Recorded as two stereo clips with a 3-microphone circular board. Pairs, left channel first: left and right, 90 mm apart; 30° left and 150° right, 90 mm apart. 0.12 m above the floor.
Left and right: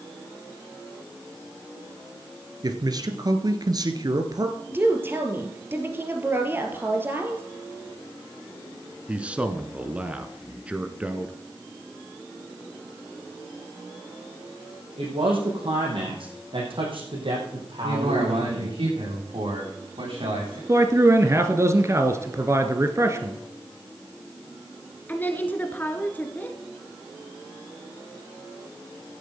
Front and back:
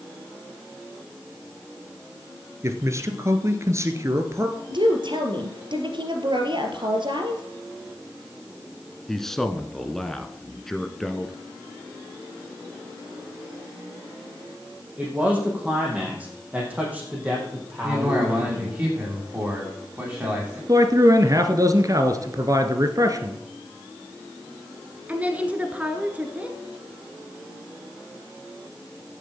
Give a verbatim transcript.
If Mister Copley can secure a part... Do tell me, did the King of Barodia apologize? He summoned a laugh and jerked out. It was the climax that touched the depth of power. Theodora wanted to keep him for, what shall I say? So I threw in half a dozen cows to provide the refreshment. And then into the parlor to this?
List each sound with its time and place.
2.6 s a man speaking: 105° right, 1.5 m
4.7 s a woman speaking: 155° right, 2.5 m
9.1 s a man speaking: 45° right, 1.1 m
15.0 s a man speaking: 75° right, 5.5 m
17.8 s a man speaking: 80° right, 8 m
20.7 s a man speaking: 130° right, 1.5 m
25.1 s a woman speaking: 150° left, 1.8 m